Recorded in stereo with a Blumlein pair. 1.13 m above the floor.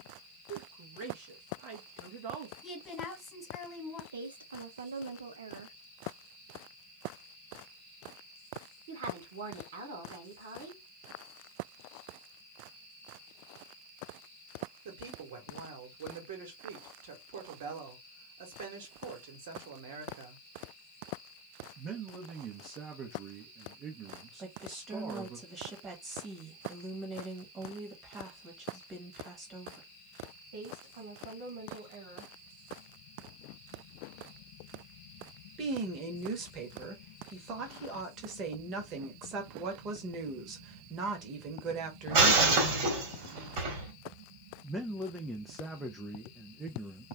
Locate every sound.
0.5 s a woman speaking: 45° right, 0.9 m
2.6 s a woman speaking: 20° left, 1.6 m
4.1 s a woman speaking: 70° right, 0.9 m
8.9 s a woman speaking: 60° right, 1.6 m
14.8 s a woman speaking: 55° right, 1.4 m
21.8 s a man speaking: 30° right, 0.8 m
24.4 s a woman speaking: 25° right, 1.4 m
30.5 s a woman speaking: 55° right, 1.7 m
35.6 s a woman speaking: 30° right, 1.3 m
42.1 s breaking glass: 45° right, 1.5 m
44.6 s a man speaking: 5° right, 0.6 m